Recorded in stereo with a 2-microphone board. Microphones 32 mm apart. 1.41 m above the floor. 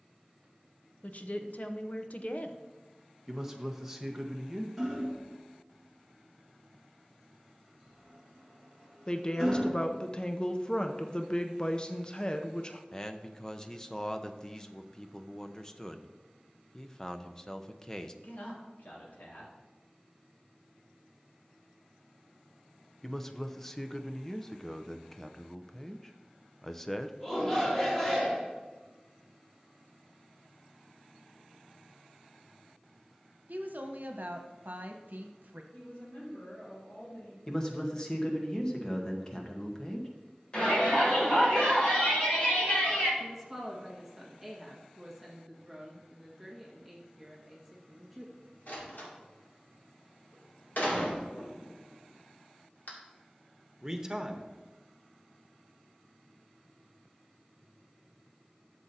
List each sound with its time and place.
1.0 s a woman speaking: 55° left (ahead or behind), 0.7 m
3.3 s a man speaking: 10° right (ahead or behind), 1.2 m
4.8 s hammering: 5° right (ahead or behind), 2.5 m
9.1 s a woman speaking: 30° left (ahead or behind), 0.5 m
12.9 s a man speaking: 20° left (ahead or behind), 0.6 m
18.2 s a man speaking: 70° left (ahead or behind), 2.5 m
23.0 s a man speaking: 10° left (ahead or behind), 0.5 m
27.2 s a shout: 15° left (ahead or behind), 2.5 m
33.5 s a woman speaking: 75° right (ahead or behind), 1.0 m
35.7 s a woman speaking: 45° left (ahead or behind), 3.5 m
37.5 s a man speaking: 20° left (ahead or behind), 1.2 m
40.5 s a shout: 30° left (ahead or behind), 4.5 m
43.2 s a woman speaking: 10° right (ahead or behind), 1.7 m
48.7 s a door slam: 65° left (ahead or behind), 2.5 m
53.8 s a man speaking: 15° right (ahead or behind), 1.0 m